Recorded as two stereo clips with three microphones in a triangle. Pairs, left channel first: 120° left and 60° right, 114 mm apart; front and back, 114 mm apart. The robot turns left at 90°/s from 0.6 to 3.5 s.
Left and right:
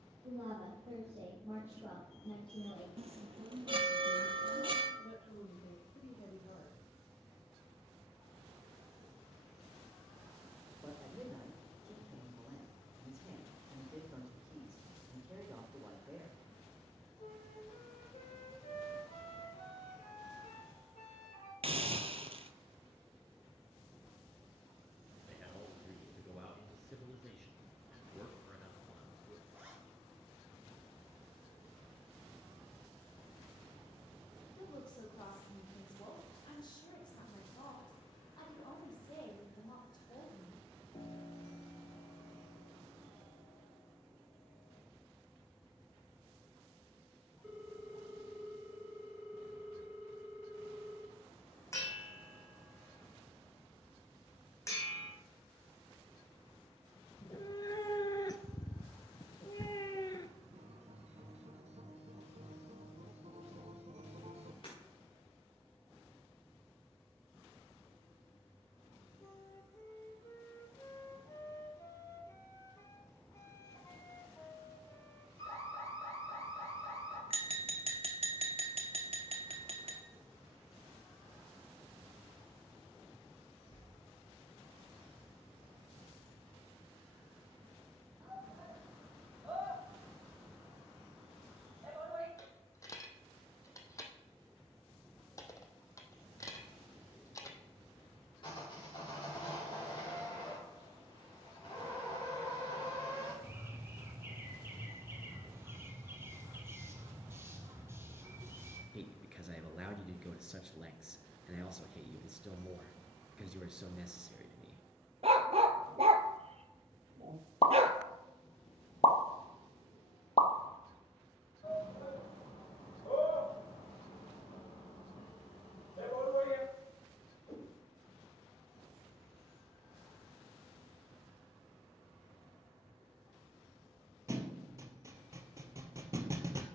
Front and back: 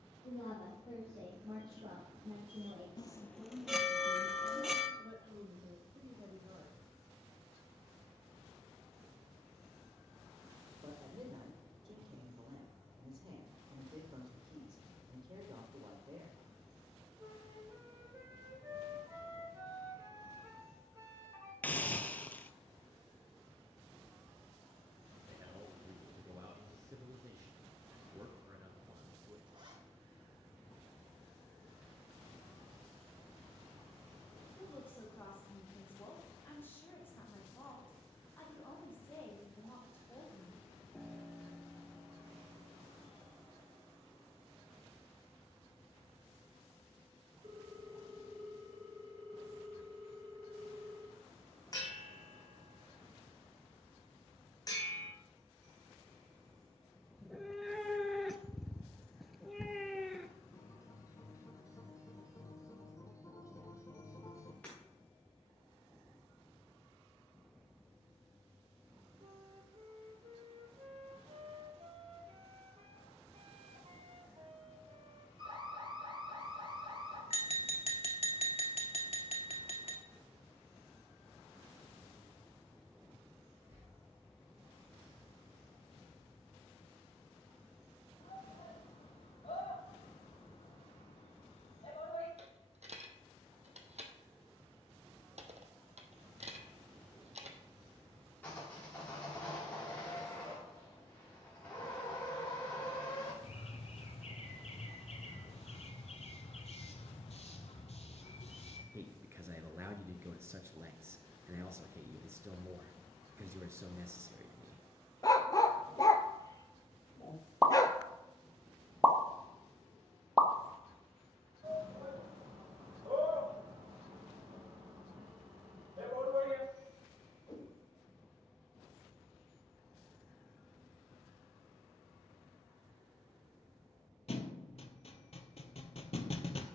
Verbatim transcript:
Ulawa, Thursday, March twelfth, nineteen oh eight. Let television is pretty heavy heart. But at midnight, Jim came with a lamp in his hand and a big bunch of keys, and carried off the white bear. They had all agreed to go out into civilization and work for enough funds to attend. You look so cross at me, Principal. I'm sure it's not my fault. I can only say what the moth told me. Hate because I have allowed you to go to such lengths, and I also hate you even still more because you are so necessary to me.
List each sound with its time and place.
0.2 s a woman speaking: 35° right, 3.5 m; by 2.9 s 120° left, 3.5 m
3.0 s a chime: 45° right, 1.1 m; by 4.9 s 95° right, 1.1 m
5.0 s a woman speaking: 140° left, 2.5 m
10.8 s a man speaking: 140° right, 3.5 m
17.2 s a flute: 120° left, 4.5 m
21.6 s a hiss: 75° right, 0.7 m
25.3 s a man speaking: 155° right, 1.4 m
29.5 s a zipper: 135° right, 3.5 m
34.5 s a woman speaking: 70° left, 4.5 m
40.9 s a piano: 95° left, 1.2 m
47.4 s a ringtone: 140° right, 3 m
51.7 s a bell: 55° left, 3.5 m
57.1 s a cat meowing: 90° left, 0.7 m
60.5 s a guitar: 60° right, 1.7 m
64.6 s breaking glass: 80° left, 6 m
69.2 s a flute: straight behind, 1.1 m
75.4 s an alarm: 165° left, 2.5 m
77.3 s tapping: 30° right, 1.2 m
83.7 s a door slam: 165° left, 4.5 m
88.2 s a shout: 20° left, 4.5 m
92.4 s a dropped coin: straight behind, 1.4 m
98.4 s sawing: 75° left, 6.5 m
103.4 s a bird: 5° left, 1.3 m
108.9 s a man speaking: 140° right, 1.2 m
115.2 s a dog barking: 55° right, 0.8 m
117.6 s a pop: 105° left, 1.4 m
121.6 s a shout: 150° left, 4.5 m
127.5 s a whoosh: 60° left, 3.5 m
134.3 s a thud: straight ahead, 1.2 m